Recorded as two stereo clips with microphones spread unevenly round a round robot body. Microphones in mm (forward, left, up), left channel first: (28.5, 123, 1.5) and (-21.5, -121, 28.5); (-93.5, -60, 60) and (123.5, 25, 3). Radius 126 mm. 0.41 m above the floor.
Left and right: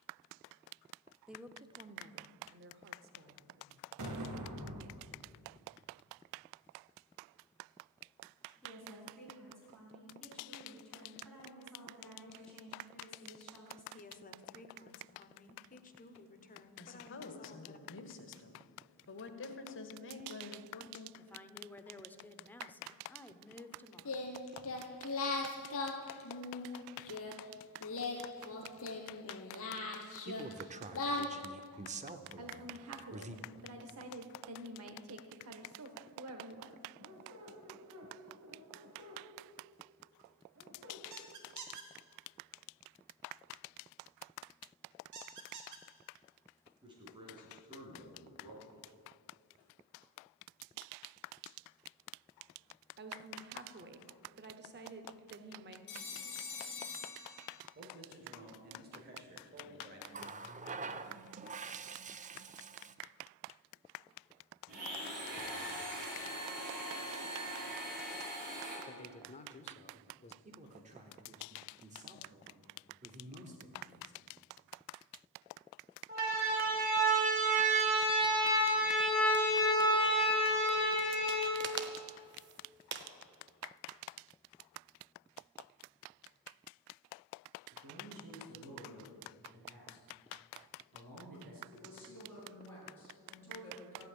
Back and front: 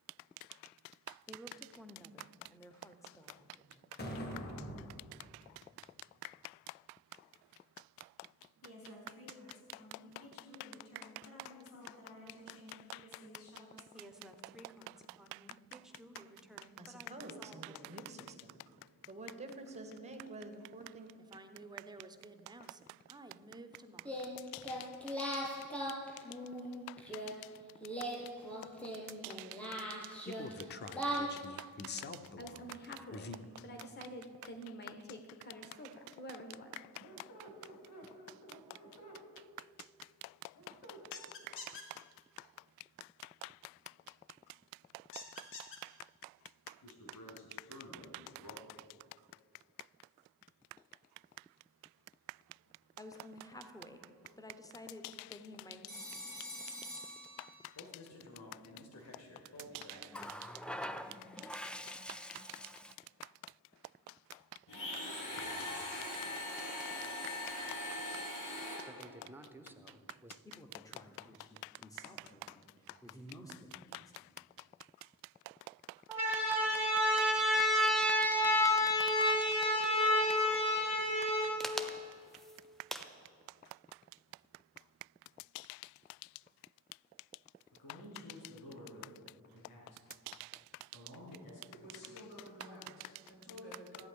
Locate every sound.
1.3 s a woman speaking: straight ahead, 0.8 m; by 3.9 s 80° right, 1.5 m
4.0 s an explosion: 105° right, 1.8 m
8.6 s a woman speaking: 165° left, 5 m
13.9 s a woman speaking: 90° left, 1.1 m
16.8 s a woman speaking: 65° left, 1.5 m
21.2 s a woman speaking: 15° left, 0.9 m
24.1 s singing: 120° left, 2 m
30.3 s a man speaking: 145° right, 0.9 m
32.4 s a woman speaking: 110° right, 1.2 m
37.0 s a squeak: 140° right, 2.5 m
41.1 s a squeak: 120° right, 2 m
46.8 s a man speaking: 175° right, 4.5 m
53.0 s a woman speaking: 75° right, 1.2 m
55.9 s a phone ringing: 125° left, 3 m
57.8 s a man speaking: 150° right, 2.5 m
60.1 s a running tap: 55° right, 0.6 m
64.7 s a blender: 160° right, 6 m
68.9 s a man speaking: 70° left, 1.0 m
70.5 s a man speaking: 75° right, 1.3 m
76.1 s a siren: 50° right, 3 m; by 81.5 s 130° left, 3 m
81.6 s a crack: 60° right, 0.9 m
87.7 s a man speaking: 160° right, 6 m
91.7 s a woman speaking: 160° left, 7 m